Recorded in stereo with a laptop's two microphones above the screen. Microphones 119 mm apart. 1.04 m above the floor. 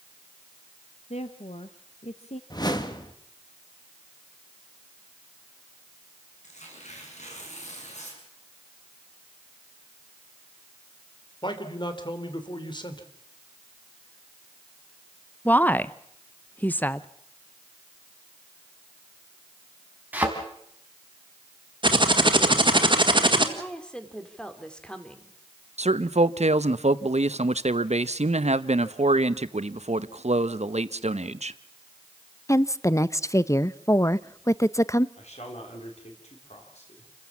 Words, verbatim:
Therefore, it seems Why could you not tell me before you sent it? Why? He said. Hyacinth had felt this coming. Certain folk tales and the folk beliefs on which they were based seem to have been of hoary antiquity before the close of the late Stone Age. Hence the next figure, four, with its accompaniment. I shall not undertake to prophecy.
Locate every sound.
1.1 s a woman speaking: 65° left (ahead or behind), 1.0 m
2.5 s a whoosh: 35° left (ahead or behind), 1.3 m
6.4 s tearing paper: 80° left, 7 m
11.4 s a man speaking: 40° left (ahead or behind), 3 m
15.4 s a woman speaking: 15° left (ahead or behind), 0.6 m
20.1 s a thud: 15° right (ahead or behind), 4 m
21.8 s typing on a keyboard: 40° right (ahead or behind), 1.7 m
23.6 s a woman speaking: 5° left (ahead or behind), 3 m
25.8 s a man speaking: 70° right (ahead or behind), 0.8 m
32.5 s a woman speaking: 25° left (ahead or behind), 0.6 m
35.2 s a man speaking: 65° left (ahead or behind), 3.5 m